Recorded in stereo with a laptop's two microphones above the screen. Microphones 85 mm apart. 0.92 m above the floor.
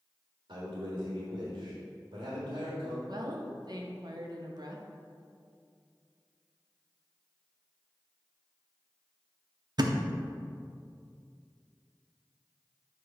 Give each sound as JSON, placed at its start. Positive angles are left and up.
{"t": 0.5, "sound": "a man speaking", "side_deg": -65, "distance_m": 1.6}
{"t": 3.1, "sound": "a woman speaking", "side_deg": -60, "distance_m": 1.0}
{"t": 9.8, "sound": "a thud", "side_deg": -55, "distance_m": 0.5}